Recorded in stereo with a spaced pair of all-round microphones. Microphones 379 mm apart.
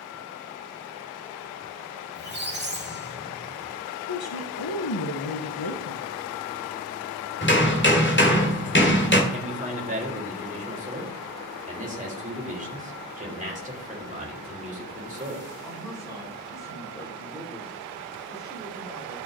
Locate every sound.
2.1 s a squeak: 30° right (ahead or behind), 1.5 m
4.1 s a woman speaking: 80° left, 1.0 m
7.4 s hammering: 30° left (ahead or behind), 1.7 m
9.3 s a man speaking: 20° right (ahead or behind), 3.5 m
15.6 s a man speaking: 10° left (ahead or behind), 6.5 m